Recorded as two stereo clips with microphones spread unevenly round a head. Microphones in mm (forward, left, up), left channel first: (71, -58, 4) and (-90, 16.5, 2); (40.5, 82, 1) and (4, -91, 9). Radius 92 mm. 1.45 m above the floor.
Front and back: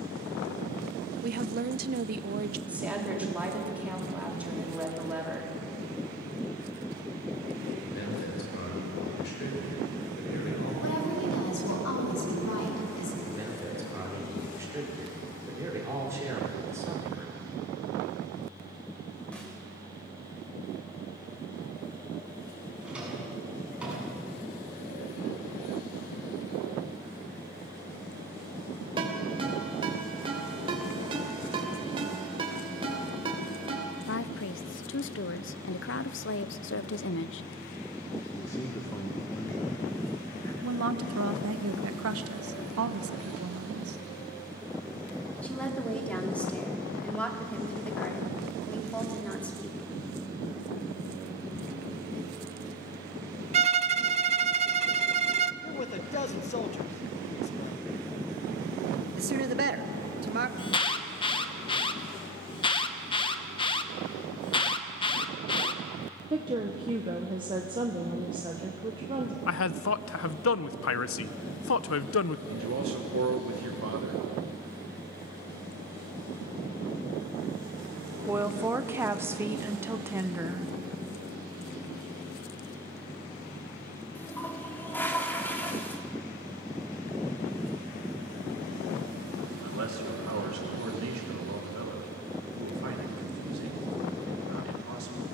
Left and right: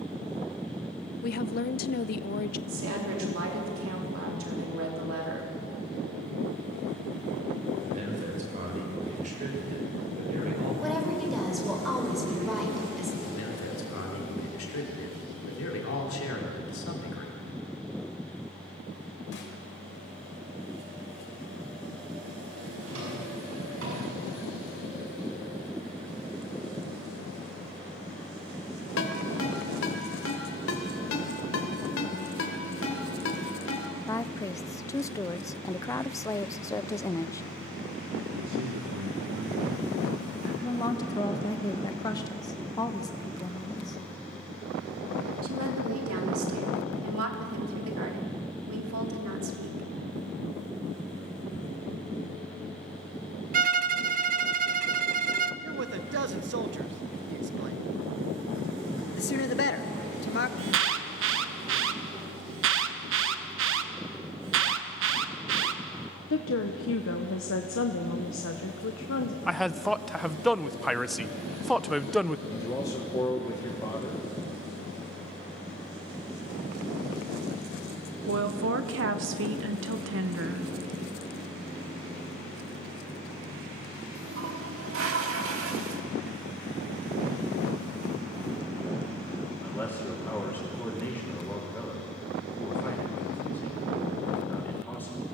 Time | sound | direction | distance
1.2 | a woman speaking | 120° left | 0.6 m
2.7 | a woman speaking | 120° right | 4 m
7.8 | a man speaking | 55° right | 7 m
10.8 | a woman speaking | 10° right | 6.5 m
13.2 | a man speaking | 80° left | 4.5 m
19.3 | a snare drum | 60° left | 5.5 m
22.8 | a drawer | 120° right | 8 m
29.0 | a ringtone | 90° left | 3 m
34.1 | a woman speaking | 5° left | 0.7 m
38.3 | a man speaking | 95° right | 1.8 m
40.6 | a woman speaking | 150° left | 1.2 m
45.4 | a woman speaking | 105° right | 3 m
51.5 | tearing paper | 15° left | 1.2 m
53.5 | a violin | 150° right | 0.6 m
55.6 | a man speaking | 80° right | 0.9 m
59.2 | a woman speaking | 115° left | 1.0 m
60.6 | an alarm | 90° right | 1.2 m
66.3 | a woman speaking | 90° left | 1.2 m
69.5 | a man speaking | 10° right | 0.7 m
72.5 | a man speaking | 150° left | 1.5 m
78.3 | a woman speaking | 130° right | 1.2 m
84.2 | a toilet flushing | 105° right | 2.5 m
89.6 | a man speaking | 160° left | 3.5 m